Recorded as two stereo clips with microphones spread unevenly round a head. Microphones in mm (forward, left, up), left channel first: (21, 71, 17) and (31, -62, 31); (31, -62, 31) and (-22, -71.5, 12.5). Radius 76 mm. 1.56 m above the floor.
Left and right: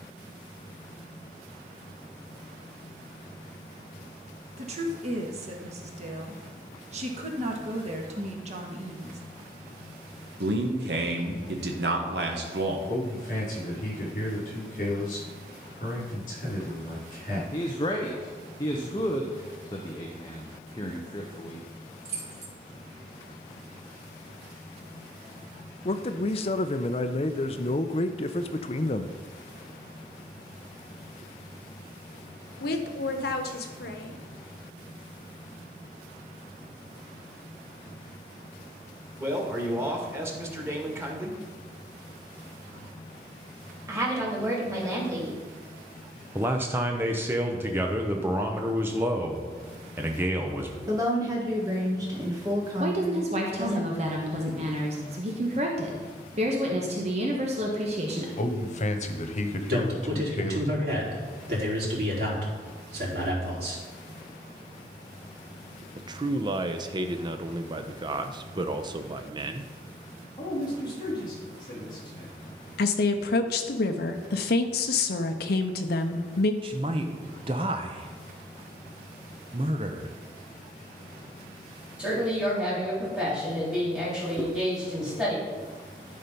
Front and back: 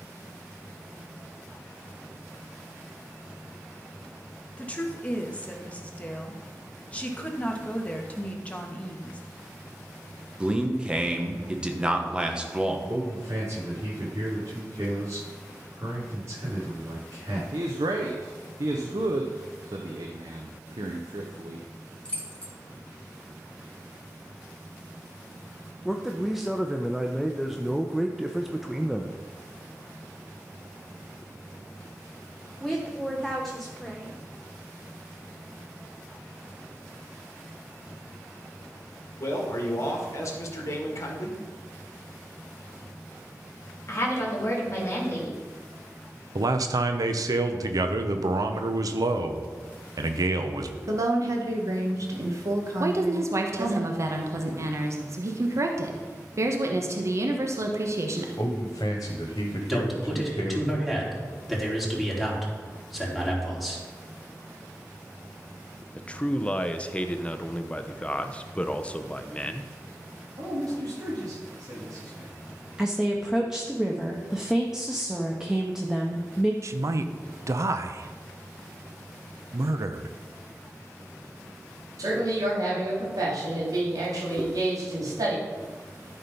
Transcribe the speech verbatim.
The truth is, said Missus Dale, she could not go there to meet John Eames. Gleam came. It did not last long. Bolton fancied that he could hear the two Gaels purring contentedly like cats. He is great. He is good, said the ape man, hearing fearfully. Work the grease out of him, and I lay there's no great difference between them. With or without his prey. Well, are you off? Asked Mister Damon kindly. I have it on the word of my landlady. The last time they sailed together, the barometer was low, and a gale was... The loan had to be arranged in full confidence. Why doesn't his wife tell him of that unpleasant manners so he can correct it? Bears witness to the universal appreciation. Bolton fancied that he could... Don't put it into her head that there is to be a doubt, said Madame Pulse. A true lie is hated not only by the gods, but also by men. Oh, Mister Sturgis, said Missus May. As they approached the river, the faint susurra came to them. Mitch might die. Murder. Certainly you're having a profession and being actually engaged in study.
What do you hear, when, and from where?
4.6 s a woman speaking: 50° right, 1.6 m
10.4 s a man speaking: 95° right, 1.3 m
12.9 s a man speaking: 135° left, 5 m
17.5 s a man speaking: 160° left, 0.7 m
22.1 s keys jangling: 50° right, 2 m
25.9 s a man speaking: 75° left, 0.5 m
32.6 s a woman speaking: 95° left, 1.1 m
39.2 s a man speaking: 15° right, 1.9 m
43.9 s a woman speaking: 15° right, 2.5 m
46.4 s a man speaking: 160° right, 0.9 m
50.9 s a woman speaking: 155° right, 2 m
52.8 s a woman speaking: 130° right, 1.1 m
58.4 s a man speaking: 65° left, 1.1 m
59.7 s a man speaking: 80° right, 3.5 m
66.0 s a man speaking: 35° right, 0.7 m
70.4 s a man speaking: 160° left, 3.5 m
72.8 s a woman speaking: 105° left, 0.7 m
76.6 s a man speaking: 135° right, 0.7 m
82.0 s a woman speaking: 170° right, 4 m
84.3 s a whoosh: 140° left, 4.5 m